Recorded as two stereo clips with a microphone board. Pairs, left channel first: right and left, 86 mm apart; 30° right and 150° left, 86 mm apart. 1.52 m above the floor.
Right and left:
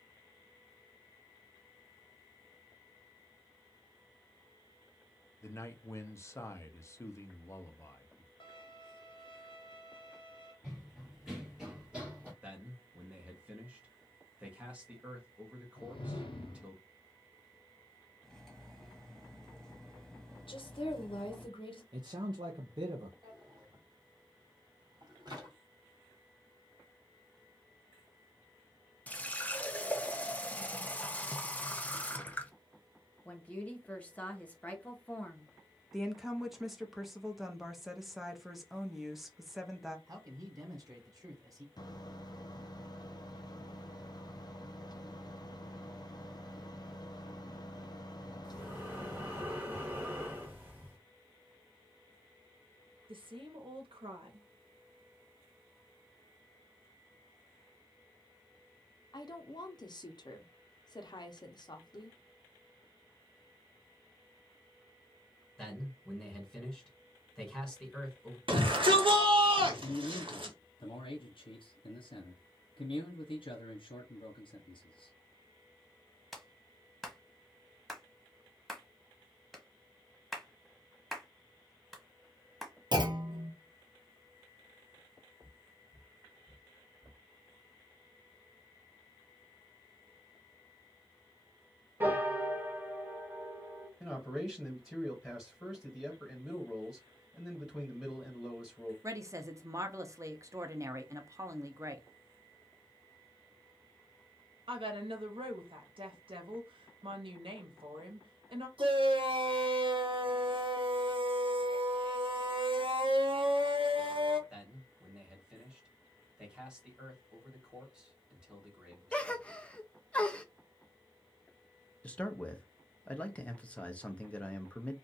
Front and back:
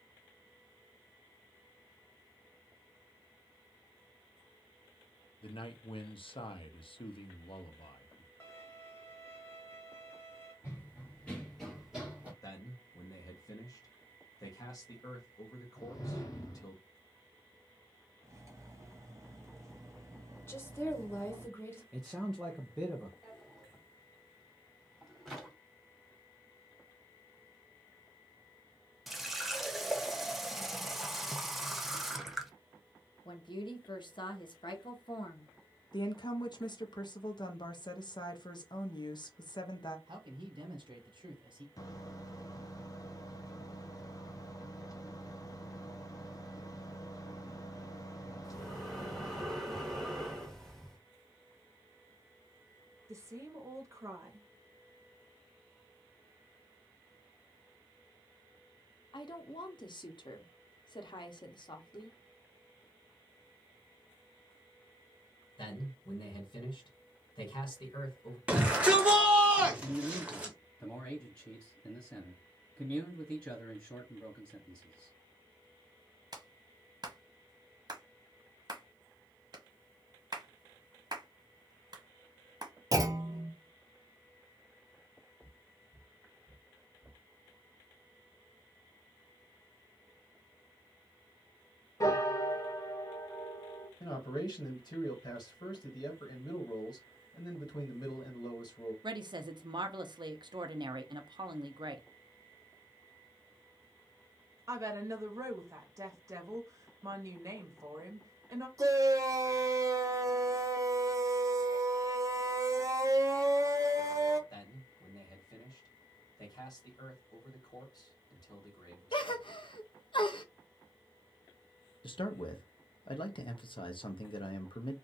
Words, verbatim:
The night wind sighed a soothing lullaby. Then, when they had finished, they cast the earth over the corpse until... Just there lies the greatest... It sounds like a bit of a... When Beauty first saw his frightful form. The income which Mister Percival Dunbar set aside for his own use was seven thousand... How can he demonstrate the truth as he... The same old cry. I don't want a suitor, said Hyacinth softly. Then, when they had finished, they cast the earth over... Too much! In the meantime, the more aged chiefs in the center communed with each other in short and broken sentences. In operation, the material passed first at the upper and middle rolls, and then between the middle and lowest roll. Reddy says it's marvelously extraordinary and appallingly great. I've had another row with that deaf devil, my new name for him, and I... Then, when they had finished, they cast the earth over the corpse until the grave was... To start with, I'd like to emphasize something that I am permitted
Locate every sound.
5.4 s a man speaking: 30° right, 0.7 m
8.4 s a violin: 90° right, 1.0 m
10.6 s running footsteps: 10° right, 1.7 m; by 12.3 s 110° left, 1.5 m
12.4 s a man speaking: 15° left, 0.9 m
15.8 s a whoosh: 75° right, 0.7 m
18.2 s cutlery clinking: 175° right, 1.0 m
20.5 s a woman speaking: 90° right, 1.1 m
21.9 s a man speaking: 60° left, 0.6 m
23.2 s a drawer: 60° left, 1.5 m
29.1 s a running tap: 125° right, 0.5 m
33.2 s a woman speaking: 15° right, 1.0 m
35.9 s a woman speaking: straight ahead, 0.8 m
40.1 s a man speaking: 135° left, 1.1 m
41.8 s a microwave: 65° right, 0.6 m
48.4 s breathing: 50° left, 1.3 m
53.1 s a woman speaking: 95° left, 1.0 m
59.1 s a woman speaking: 55° right, 0.8 m
65.6 s a man speaking: 10° right, 1.6 m
68.5 s a shout: 75° left, 1.2 m
69.8 s a man speaking: 105° right, 0.9 m
76.3 s a clap: straight behind, 0.9 m
82.9 s a clunk: 110° left, 0.8 m
85.4 s footsteps: 125° left, 1.5 m; by 87.2 s straight ahead, 1.9 m
92.0 s a piano: 20° left, 0.8 m
94.0 s a man speaking: 5° right, 1.5 m
99.0 s a woman speaking: 140° left, 0.6 m
104.7 s a woman speaking: 95° left, 1.0 m
108.8 s a shout: 100° left, 0.9 m
114.5 s a man speaking: 10° left, 1.4 m
119.1 s a gasp: 15° right, 0.5 m
122.0 s a man speaking: 15° right, 0.6 m